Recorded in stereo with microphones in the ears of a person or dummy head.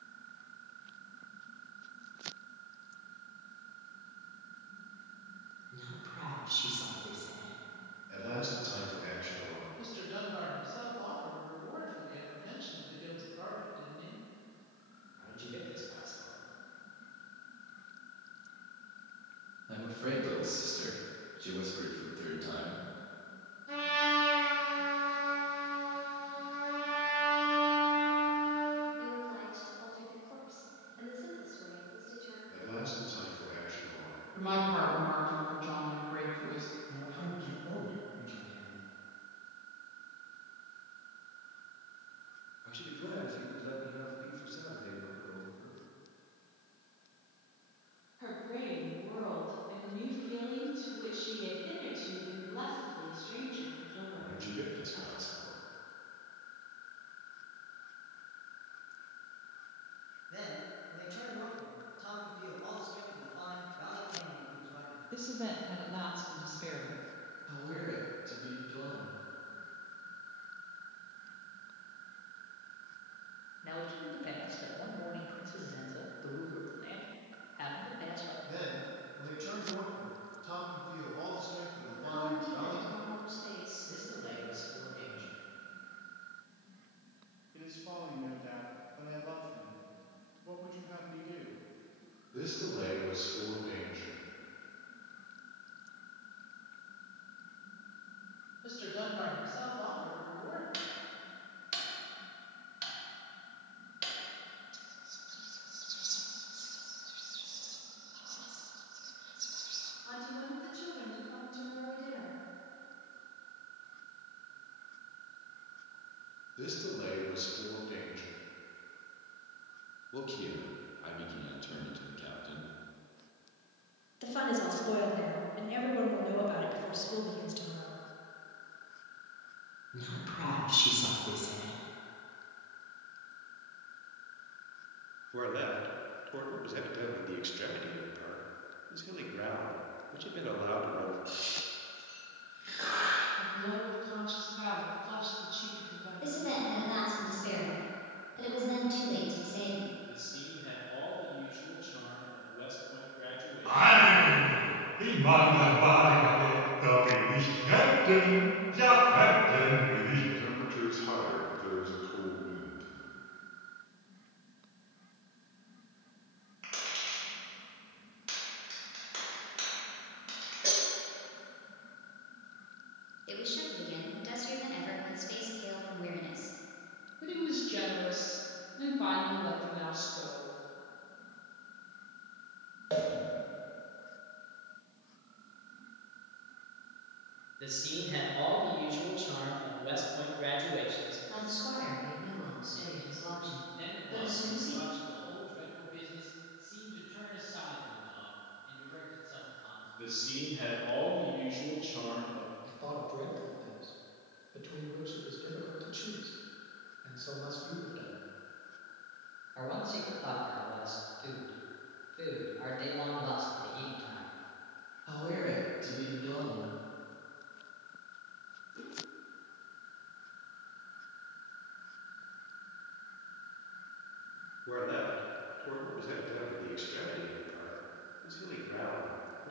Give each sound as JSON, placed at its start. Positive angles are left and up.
{"t": 5.7, "sound": "a woman speaking", "side_deg": -20, "distance_m": 1.0}
{"t": 8.1, "sound": "a man speaking", "side_deg": -15, "distance_m": 1.6}
{"t": 9.8, "sound": "a woman speaking", "side_deg": -25, "distance_m": 1.1}
{"t": 15.2, "sound": "a man speaking", "side_deg": -15, "distance_m": 1.2}
{"t": 19.7, "sound": "a man speaking", "side_deg": -35, "distance_m": 0.7}
{"t": 23.7, "sound": "a trumpet", "side_deg": -20, "distance_m": 1.8}
{"t": 29.0, "sound": "a woman speaking", "side_deg": -20, "distance_m": 1.2}
{"t": 32.5, "sound": "a man speaking", "side_deg": 30, "distance_m": 0.7}
{"t": 34.3, "sound": "a woman speaking", "side_deg": 0, "distance_m": 1.9}
{"t": 36.9, "sound": "a man speaking", "side_deg": -15, "distance_m": 1.8}
{"t": 42.6, "sound": "a man speaking", "side_deg": 40, "distance_m": 0.9}
{"t": 48.2, "sound": "a woman speaking", "side_deg": 15, "distance_m": 1.8}
{"t": 54.2, "sound": "a man speaking", "side_deg": -50, "distance_m": 0.6}
{"t": 60.3, "sound": "a man speaking", "side_deg": -50, "distance_m": 1.0}
{"t": 65.1, "sound": "a woman speaking", "side_deg": -15, "distance_m": 0.5}
{"t": 67.5, "sound": "a man speaking", "side_deg": -55, "distance_m": 1.1}
{"t": 73.6, "sound": "a man speaking", "side_deg": 45, "distance_m": 0.6}
{"t": 78.5, "sound": "a man speaking", "side_deg": -70, "distance_m": 0.8}
{"t": 81.9, "sound": "a woman speaking", "side_deg": 0, "distance_m": 1.4}
{"t": 83.9, "sound": "a man speaking", "side_deg": -35, "distance_m": 1.5}
{"t": 87.5, "sound": "a man speaking", "side_deg": -20, "distance_m": 0.7}
{"t": 92.3, "sound": "a man speaking", "side_deg": -15, "distance_m": 1.4}
{"t": 98.6, "sound": "a woman speaking", "side_deg": 25, "distance_m": 1.1}
{"t": 100.7, "sound": "a clunk", "side_deg": -45, "distance_m": 0.8}
{"t": 104.7, "sound": "whispering", "side_deg": -25, "distance_m": 0.5}
{"t": 110.0, "sound": "a woman speaking", "side_deg": 40, "distance_m": 0.7}
{"t": 116.6, "sound": "a man speaking", "side_deg": 25, "distance_m": 0.6}
{"t": 120.1, "sound": "a man speaking", "side_deg": 30, "distance_m": 0.6}
{"t": 124.2, "sound": "a woman speaking", "side_deg": 40, "distance_m": 0.7}
{"t": 129.9, "sound": "a woman speaking", "side_deg": 40, "distance_m": 0.6}
{"t": 135.3, "sound": "a man speaking", "side_deg": -45, "distance_m": 0.5}
{"t": 141.2, "sound": "a crack", "side_deg": -10, "distance_m": 0.8}
{"t": 143.4, "sound": "a woman speaking", "side_deg": -30, "distance_m": 1.4}
{"t": 146.2, "sound": "a woman speaking", "side_deg": 35, "distance_m": 0.9}
{"t": 150.1, "sound": "a man speaking", "side_deg": 45, "distance_m": 0.5}
{"t": 153.7, "sound": "singing", "side_deg": -50, "distance_m": 0.7}
{"t": 160.3, "sound": "a man speaking", "side_deg": 35, "distance_m": 0.7}
{"t": 166.6, "sound": "tapping", "side_deg": -30, "distance_m": 1.0}
{"t": 170.6, "sound": "breaking glass", "side_deg": -10, "distance_m": 1.2}
{"t": 173.3, "sound": "a woman speaking", "side_deg": 55, "distance_m": 0.7}
{"t": 177.2, "sound": "a woman speaking", "side_deg": 25, "distance_m": 0.7}
{"t": 182.9, "sound": "a pop", "side_deg": -15, "distance_m": 0.6}
{"t": 187.6, "sound": "a man speaking", "side_deg": -55, "distance_m": 0.8}
{"t": 191.3, "sound": "a woman speaking", "side_deg": 0, "distance_m": 1.3}
{"t": 193.8, "sound": "a man speaking", "side_deg": -20, "distance_m": 1.7}
{"t": 200.0, "sound": "a man speaking", "side_deg": -5, "distance_m": 1.0}
{"t": 202.6, "sound": "a man speaking", "side_deg": -25, "distance_m": 1.2}
{"t": 209.6, "sound": "a man speaking", "side_deg": -10, "distance_m": 1.3}
{"t": 215.1, "sound": "a man speaking", "side_deg": 15, "distance_m": 0.9}
{"t": 218.7, "sound": "a whoosh", "side_deg": -10, "distance_m": 1.7}
{"t": 224.7, "sound": "a man speaking", "side_deg": 50, "distance_m": 0.7}